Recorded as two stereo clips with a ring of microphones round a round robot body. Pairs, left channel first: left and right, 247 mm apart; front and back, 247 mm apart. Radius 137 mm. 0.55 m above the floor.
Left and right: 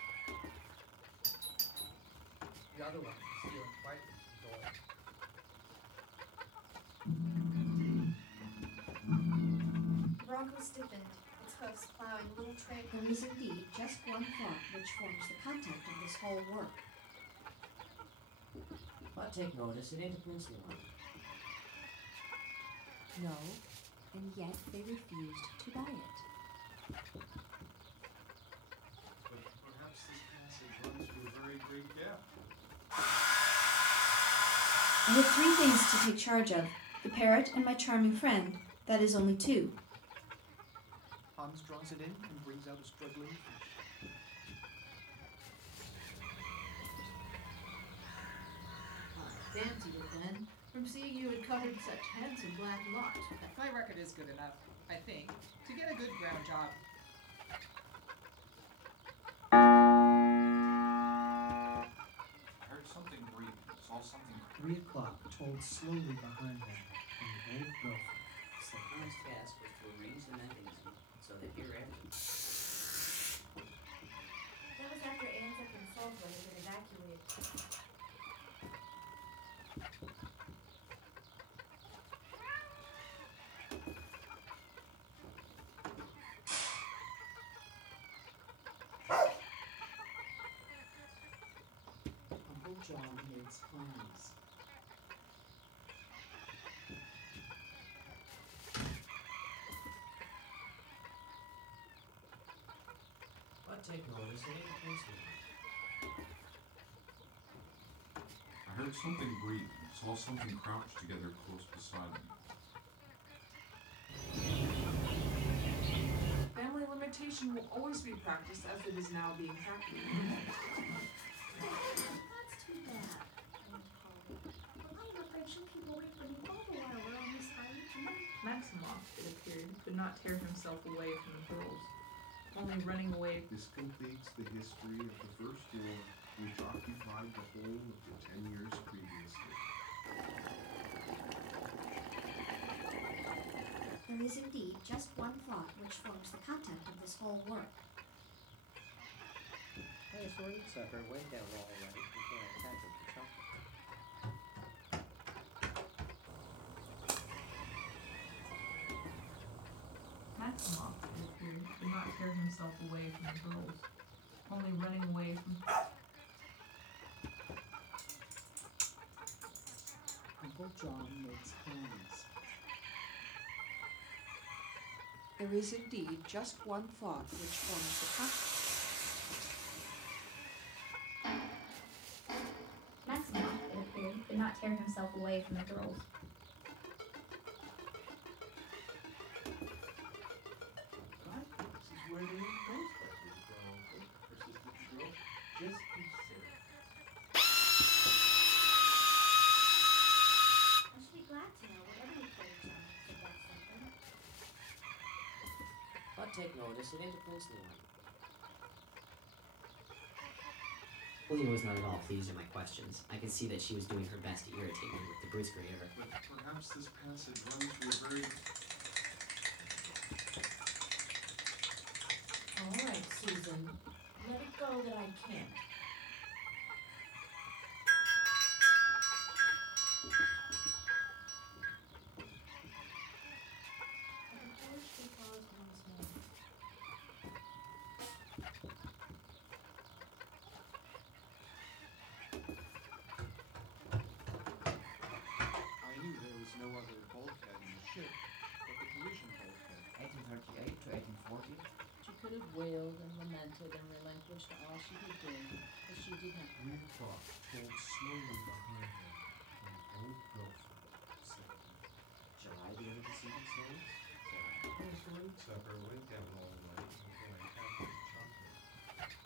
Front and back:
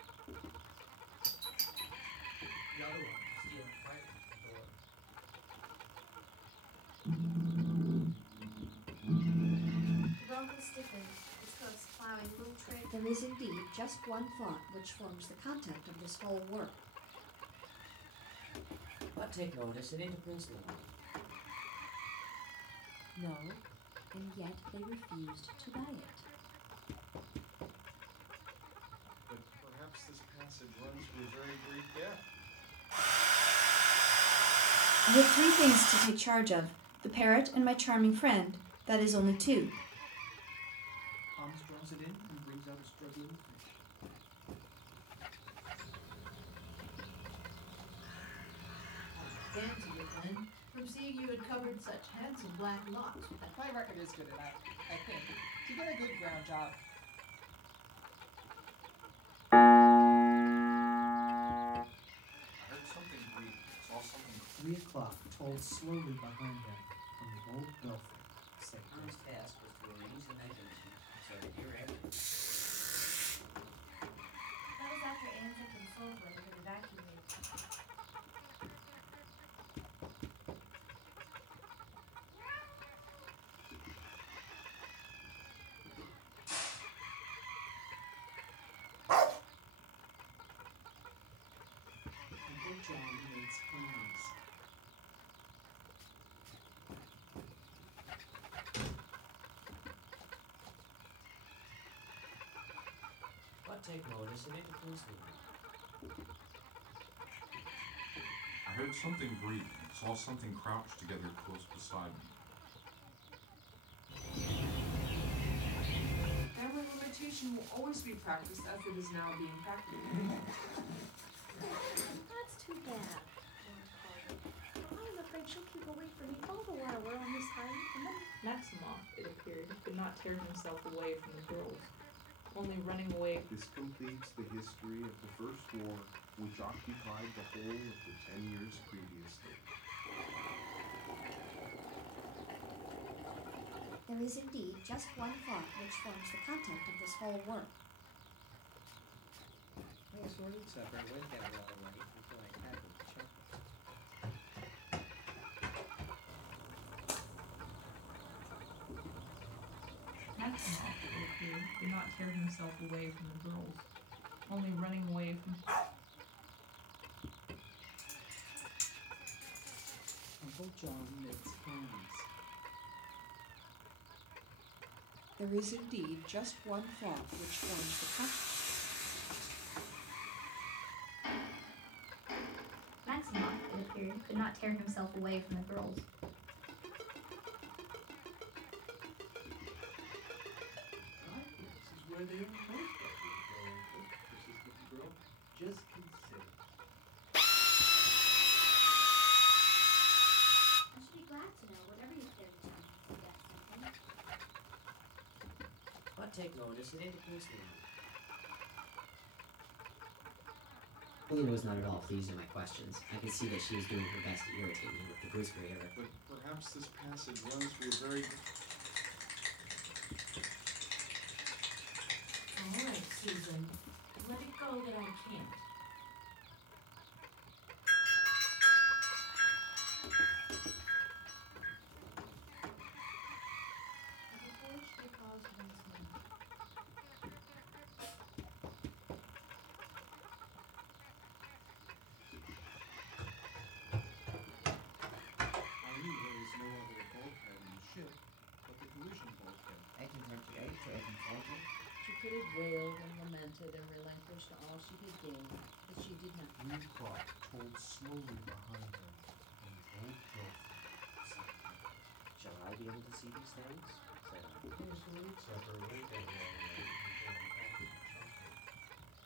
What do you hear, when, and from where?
1.2 s a doorbell: 160° right, 1.4 m
2.7 s a man speaking: 5° left, 1.9 m
7.0 s a phone buzzing: 105° left, 0.6 m
10.2 s a woman speaking: straight ahead, 2.5 m
12.9 s a woman speaking: 110° left, 1.2 m
19.2 s a man speaking: 165° right, 1.3 m
23.2 s a woman speaking: 35° right, 0.6 m
29.3 s a man speaking: 115° left, 1.7 m
32.9 s a hair dryer: 115° left, 0.7 m
35.1 s a woman speaking: 135° left, 0.9 m
41.4 s a man speaking: straight ahead, 1.2 m
45.6 s a bird: 35° left, 1.2 m
49.2 s a woman speaking: 40° right, 1.9 m
53.6 s a woman speaking: 70° right, 1.1 m
59.5 s a piano: 85° left, 0.5 m
62.6 s a man speaking: 175° left, 1.5 m
64.6 s a man speaking: 65° left, 1.4 m
68.9 s a man speaking: 35° right, 2.5 m
72.1 s a squeak: 135° left, 1.3 m
74.8 s a woman speaking: 30° right, 2.5 m
77.3 s a camera shutter: 15° right, 2.5 m
82.3 s a cat meowing: 10° right, 3 m
86.0 s a crack: 30° right, 2.5 m
89.1 s a dog barking: 175° left, 0.6 m
92.5 s a woman speaking: 160° left, 1.1 m
98.7 s a door slam: 60° left, 1.0 m
103.7 s a man speaking: 115° left, 2 m
108.7 s a man speaking: 135° left, 1.9 m
114.1 s a bird: 35° right, 2 m
116.5 s a woman speaking: 30° right, 3 m
119.9 s a zipper: 50° left, 0.5 m
122.1 s a woman speaking: 85° left, 1.2 m
128.4 s a woman speaking: 60° left, 1.2 m
133.5 s a man speaking: 100° left, 1.0 m
140.1 s boiling: 70° right, 0.5 m
144.1 s a woman speaking: 75° left, 1.1 m
150.1 s a man speaking: 15° left, 0.7 m
153.5 s running footsteps: 105° left, 1.4 m; by 156.2 s 60° right, 1.1 m
156.3 s a splash: 40° right, 0.6 m
160.4 s a woman speaking: 120° left, 2 m
165.7 s a dog barking: 25° right, 2 m
168.0 s typing on a keyboard: 25° right, 3 m
170.4 s a woman speaking: 35° left, 0.6 m
175.4 s a woman speaking: straight behind, 0.6 m
177.3 s frying: 15° right, 1.9 m
181.2 s ticking: 15° left, 1.3 m
183.1 s a woman speaking: 155° left, 1.9 m
186.7 s a ringtone: 120° left, 1.4 m
191.2 s a man speaking: 30° right, 3 m
197.3 s a drill: 50° left, 0.6 m
200.9 s a woman speaking: 35° right, 1.2 m
206.2 s a man speaking: 20° right, 1.1 m
211.3 s a man speaking: 10° right, 1.8 m
216.0 s a man speaking: 120° left, 1.4 m
217.3 s a finger snap: straight ahead, 2.5 m
222.6 s a woman speaking: 35° right, 3 m
227.9 s a doorbell: 20° right, 3 m
234.3 s a woman speaking: straight ahead, 3 m
238.0 s a snare drum: 40° right, 1.9 m
243.2 s running footsteps: 40° right, 1.4 m; by 245.7 s 160° left, 1.7 m
245.8 s a man speaking: 5° left, 1.1 m
250.0 s a man speaking: 140° right, 0.8 m
252.0 s a woman speaking: 35° left, 0.9 m
256.6 s a man speaking: 115° right, 1.3 m
262.4 s a man speaking: 80° left, 1.0 m
264.8 s a man speaking: 40° right, 1.6 m